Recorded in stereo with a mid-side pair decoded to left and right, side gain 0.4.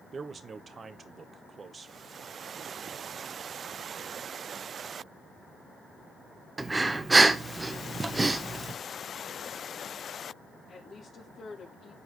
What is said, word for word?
There was no time to look closer. At least a third of each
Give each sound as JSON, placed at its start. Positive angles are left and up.
{"t": 0.1, "sound": "a man speaking", "azimuth_deg": -40, "distance_m": 1.2}
{"t": 6.6, "sound": "breathing", "azimuth_deg": -20, "distance_m": 1.1}
{"t": 10.7, "sound": "a woman speaking", "azimuth_deg": 55, "distance_m": 4.5}